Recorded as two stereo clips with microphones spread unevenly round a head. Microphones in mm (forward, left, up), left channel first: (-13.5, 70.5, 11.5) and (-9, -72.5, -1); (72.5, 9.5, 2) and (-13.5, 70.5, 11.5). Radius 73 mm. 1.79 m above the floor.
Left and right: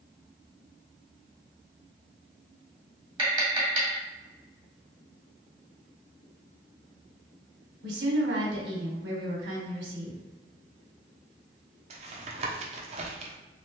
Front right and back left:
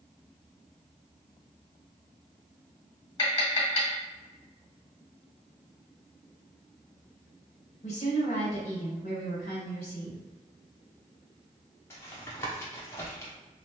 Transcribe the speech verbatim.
We soon arrived at Egan, where we were kindly received.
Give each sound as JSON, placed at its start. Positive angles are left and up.
{"t": 3.2, "sound": "tapping", "azimuth_deg": -75, "distance_m": 1.7}
{"t": 7.8, "sound": "a woman speaking", "azimuth_deg": -80, "distance_m": 1.5}
{"t": 11.9, "sound": "tapping", "azimuth_deg": -100, "distance_m": 0.7}